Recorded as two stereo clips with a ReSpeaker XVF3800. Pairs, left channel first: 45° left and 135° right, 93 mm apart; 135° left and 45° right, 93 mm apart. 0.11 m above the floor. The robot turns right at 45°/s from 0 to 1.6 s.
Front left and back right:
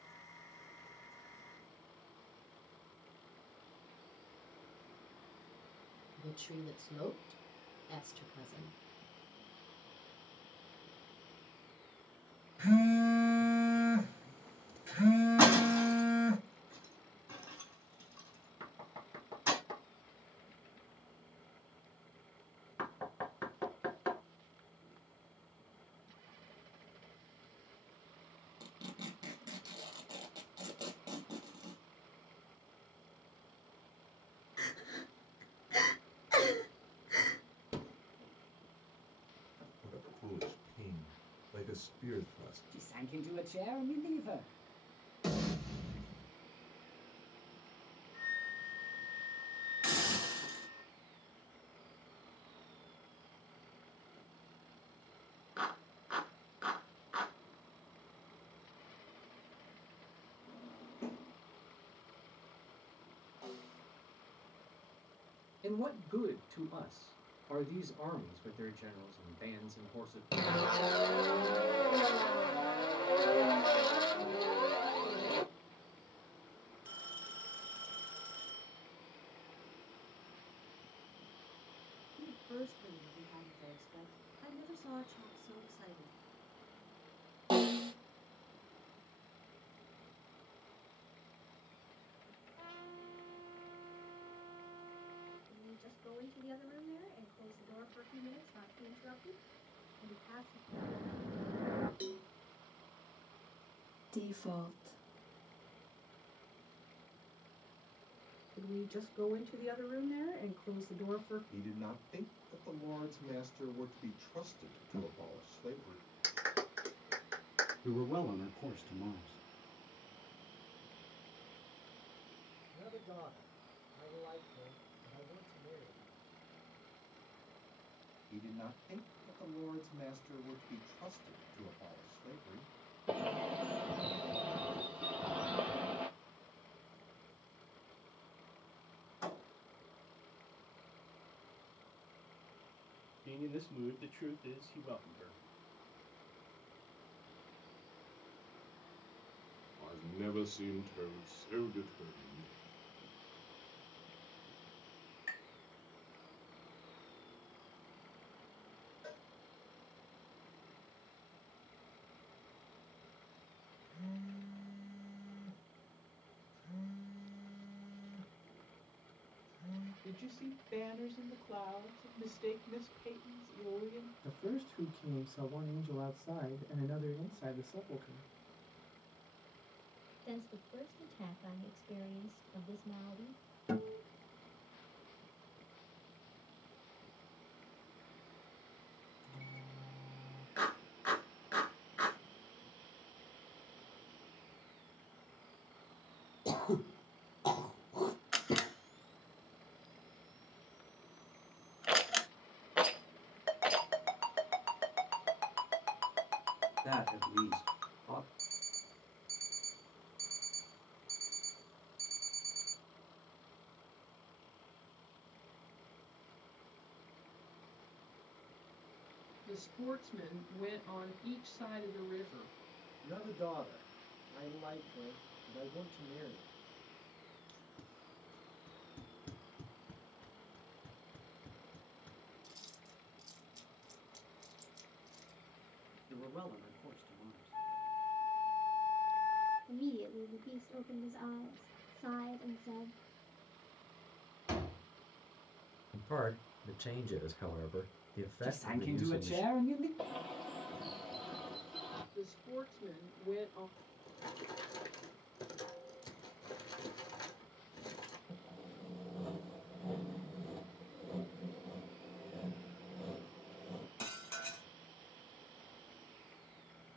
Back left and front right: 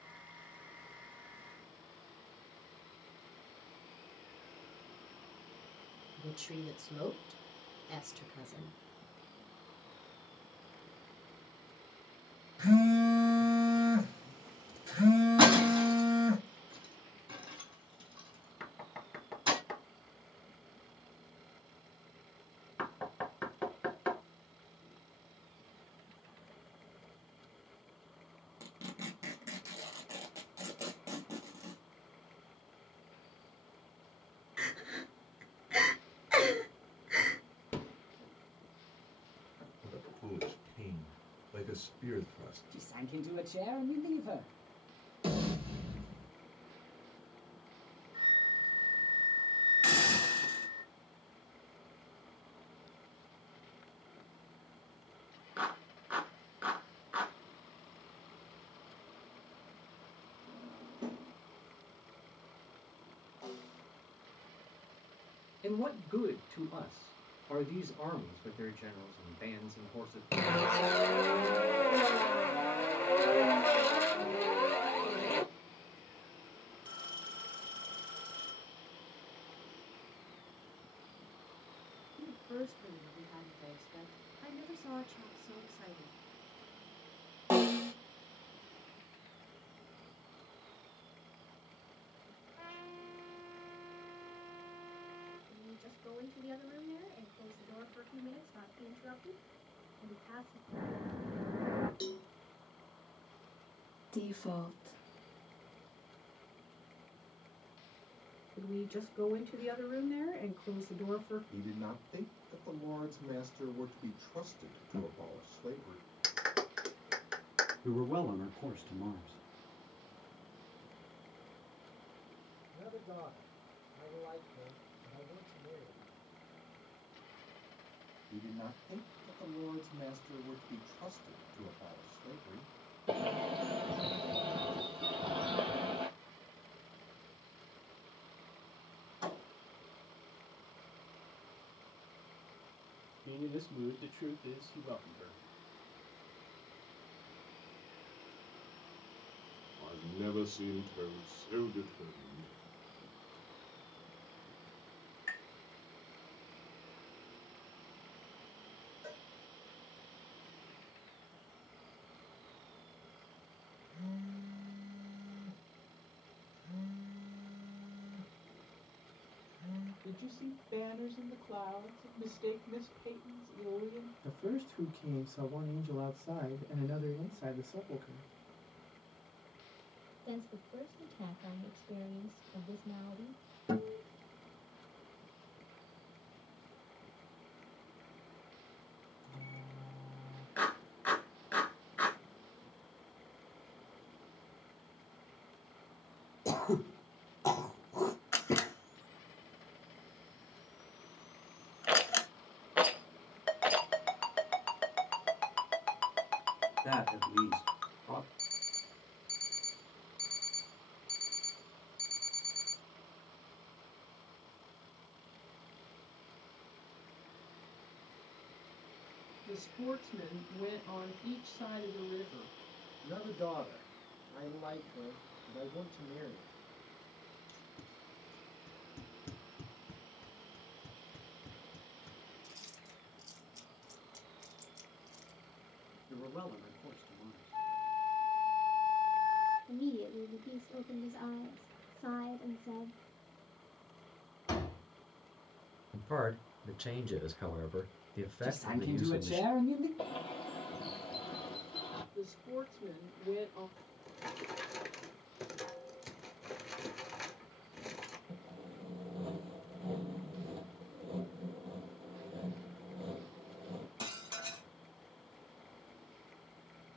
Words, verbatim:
"The tree that smoked?" asked her cousin. Foolish pain, like a spear thrust. She sank into a chair and we leave her. And what good to us are these armies with their generals and bands and horses? The first ring will be handy, I expect. I never saw a chap so excited. Just go into the other room there and close the door for a few minutes, not to be interrupted, and pass default. Did we just go into the other room there and close the door for... He did not think that the Lords Master were to be trusted to abolish slavery. We were well on our course to Mars. I have a daughter. I like her. I want to marry her. He did not think that the Lords Master were to be trusted to abolish slavery. Being in this mood, the truth is he welcomed her. I've never seen Toad so determined. Did you see banners in the clouds and mistake Miss Peyton's Lillian? The first who came saw one angel outside and another inside the sepulchre. Since the first attack I experienced of this malady, that at least brought. The sportsmen went on each side of the river. You have a daughter. I like her, and I want to marry her. We were well on our course to Mars. Immediately the beast opened his eyes, sighed, and said, In part, the change is, however, the effect of the use of the chair and you leave. The sportsman went on.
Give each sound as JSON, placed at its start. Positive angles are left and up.
{"t": 6.2, "sound": "a woman speaking", "azimuth_deg": 10, "distance_m": 1.3}
{"t": 12.6, "sound": "a phone buzzing", "azimuth_deg": -75, "distance_m": 1.5}
{"t": 15.4, "sound": "breaking glass", "azimuth_deg": -65, "distance_m": 2.5}
{"t": 18.6, "sound": "knocking", "azimuth_deg": -135, "distance_m": 1.6}
{"t": 22.8, "sound": "knocking", "azimuth_deg": 80, "distance_m": 1.4}
{"t": 28.6, "sound": "tearing paper", "azimuth_deg": -95, "distance_m": 1.4}
{"t": 34.6, "sound": "crying", "azimuth_deg": 30, "distance_m": 0.8}
{"t": 37.7, "sound": "a rattle", "azimuth_deg": -170, "distance_m": 1.6}
{"t": 39.8, "sound": "a man speaking", "azimuth_deg": -95, "distance_m": 1.6}
{"t": 42.7, "sound": "a man speaking", "azimuth_deg": -75, "distance_m": 2.5}
{"t": 45.2, "sound": "an explosion", "azimuth_deg": -40, "distance_m": 1.4}
{"t": 48.1, "sound": "a flute", "azimuth_deg": -25, "distance_m": 2.5}
{"t": 49.8, "sound": "a hiss", "azimuth_deg": 180, "distance_m": 2.0}
{"t": 55.6, "sound": "a clap", "azimuth_deg": -80, "distance_m": 0.9}
{"t": 60.5, "sound": "a drawer", "azimuth_deg": -15, "distance_m": 0.6}
{"t": 63.4, "sound": "a snare drum", "azimuth_deg": 170, "distance_m": 1.8}
{"t": 65.6, "sound": "a man speaking", "azimuth_deg": -170, "distance_m": 1.6}
{"t": 70.3, "sound": "a zipper", "azimuth_deg": 75, "distance_m": 0.7}
{"t": 76.8, "sound": "a phone ringing", "azimuth_deg": -65, "distance_m": 2.5}
{"t": 82.2, "sound": "a woman speaking", "azimuth_deg": -115, "distance_m": 1.4}
{"t": 87.5, "sound": "a snare drum", "azimuth_deg": -110, "distance_m": 0.8}
{"t": 92.6, "sound": "a trumpet", "azimuth_deg": -115, "distance_m": 1.2}
{"t": 95.5, "sound": "a woman speaking", "azimuth_deg": 5, "distance_m": 1.2}
{"t": 100.7, "sound": "breathing", "azimuth_deg": -90, "distance_m": 0.9}
{"t": 102.0, "sound": "a cowbell", "azimuth_deg": 155, "distance_m": 0.7}
{"t": 104.1, "sound": "a woman speaking", "azimuth_deg": -170, "distance_m": 1.4}
{"t": 108.6, "sound": "a woman speaking", "azimuth_deg": 100, "distance_m": 1.2}
{"t": 111.5, "sound": "a man speaking", "azimuth_deg": -55, "distance_m": 2.5}
{"t": 114.9, "sound": "a guitar", "azimuth_deg": 0, "distance_m": 1.5}
{"t": 116.2, "sound": "a clap", "azimuth_deg": -115, "distance_m": 1.0}
{"t": 117.8, "sound": "a man speaking", "azimuth_deg": -25, "distance_m": 1.3}
{"t": 122.7, "sound": "a man speaking", "azimuth_deg": -75, "distance_m": 1.9}
{"t": 128.3, "sound": "a man speaking", "azimuth_deg": -60, "distance_m": 2.5}
{"t": 133.1, "sound": "a bird", "azimuth_deg": -60, "distance_m": 0.6}
{"t": 139.2, "sound": "a thud", "azimuth_deg": -25, "distance_m": 2.5}
{"t": 143.2, "sound": "a man speaking", "azimuth_deg": -25, "distance_m": 1.8}
{"t": 149.8, "sound": "a man speaking", "azimuth_deg": -45, "distance_m": 2.5}
{"t": 155.3, "sound": "tapping", "azimuth_deg": -175, "distance_m": 2.0}
{"t": 159.0, "sound": "a cowbell", "azimuth_deg": -25, "distance_m": 1.6}
{"t": 163.8, "sound": "a phone buzzing", "azimuth_deg": -10, "distance_m": 2.0}
{"t": 170.0, "sound": "a woman speaking", "azimuth_deg": -45, "distance_m": 2.5}
{"t": 174.2, "sound": "a man speaking", "azimuth_deg": -60, "distance_m": 2.0}
{"t": 180.2, "sound": "a woman speaking", "azimuth_deg": -40, "distance_m": 2.5}
{"t": 183.7, "sound": "a guitar", "azimuth_deg": -55, "distance_m": 2.5}
{"t": 189.2, "sound": "a microwave", "azimuth_deg": 170, "distance_m": 1.8}
{"t": 190.6, "sound": "a clap", "azimuth_deg": 85, "distance_m": 1.6}
{"t": 196.4, "sound": "throat clearing", "azimuth_deg": 80, "distance_m": 0.5}
{"t": 198.3, "sound": "a camera shutter", "azimuth_deg": 130, "distance_m": 0.5}
{"t": 201.9, "sound": "a rattle", "azimuth_deg": -80, "distance_m": 0.6}
{"t": 203.5, "sound": "a ringtone", "azimuth_deg": -160, "distance_m": 0.7}
{"t": 206.8, "sound": "a man speaking", "azimuth_deg": -175, "distance_m": 1.6}
{"t": 208.4, "sound": "an alarm clock", "azimuth_deg": -155, "distance_m": 0.6}
{"t": 219.5, "sound": "a woman speaking", "azimuth_deg": 130, "distance_m": 2.0}
{"t": 223.0, "sound": "a man speaking", "azimuth_deg": -170, "distance_m": 1.2}
{"t": 227.5, "sound": "tape being pulled", "azimuth_deg": 100, "distance_m": 0.9}
{"t": 232.4, "sound": "chewing", "azimuth_deg": -90, "distance_m": 1.4}
{"t": 236.1, "sound": "a man speaking", "azimuth_deg": 175, "distance_m": 1.1}
{"t": 237.5, "sound": "a flute", "azimuth_deg": -20, "distance_m": 2.5}
{"t": 239.7, "sound": "a woman speaking", "azimuth_deg": 170, "distance_m": 1.7}
{"t": 244.5, "sound": "a door slam", "azimuth_deg": 170, "distance_m": 1.4}
{"t": 245.9, "sound": "a man speaking", "azimuth_deg": 25, "distance_m": 1.1}
{"t": 248.4, "sound": "a man speaking", "azimuth_deg": -20, "distance_m": 1.9}
{"t": 250.0, "sound": "a bird", "azimuth_deg": 135, "distance_m": 1.0}
{"t": 252.1, "sound": "a woman speaking", "azimuth_deg": -55, "distance_m": 2.0}
{"t": 253.8, "sound": "a drawer", "azimuth_deg": 40, "distance_m": 0.7}
{"t": 258.3, "sound": "sawing", "azimuth_deg": -45, "distance_m": 0.6}
{"t": 264.0, "sound": "dishes clattering", "azimuth_deg": -15, "distance_m": 1.8}